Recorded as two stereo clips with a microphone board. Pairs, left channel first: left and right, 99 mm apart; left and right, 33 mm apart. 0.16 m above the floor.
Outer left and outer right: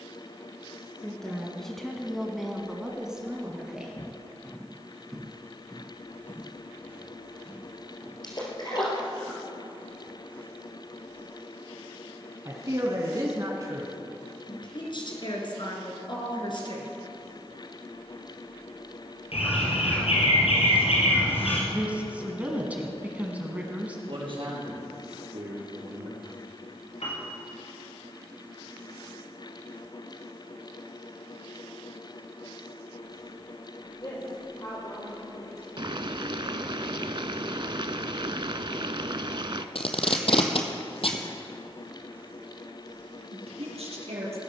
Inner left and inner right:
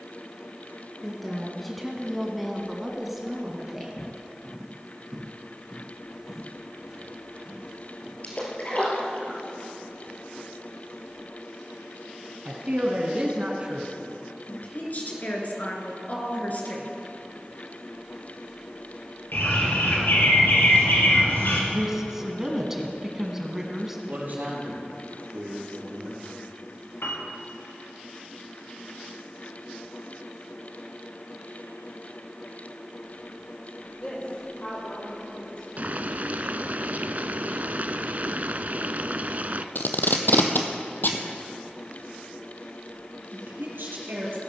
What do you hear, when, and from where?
1.0 s a woman speaking: 5° left (ahead or behind), 2 m; by 3.9 s 5° right (ahead or behind), 3 m
4.0 s footsteps: 25° left (ahead or behind), 0.7 m; by 8.1 s 20° right (ahead or behind), 2.5 m
8.2 s a splash: 45° left (ahead or behind), 2.5 m
12.4 s a man speaking: 35° right (ahead or behind), 1.4 m
14.5 s a woman speaking: 50° left (ahead or behind), 2.5 m
19.3 s a bird: 70° left (ahead or behind), 3 m
21.7 s a woman speaking: 15° right (ahead or behind), 1.5 m
24.1 s a man speaking: 55° right (ahead or behind), 4 m
27.0 s a piano: 75° left (ahead or behind), 4 m
34.0 s a woman speaking: 35° left (ahead or behind), 4 m
35.8 s boiling: 50° right (ahead or behind), 0.5 m
39.8 s tape being pulled: 60° left (ahead or behind), 1.3 m
43.3 s a woman speaking: 75° right (ahead or behind), 4 m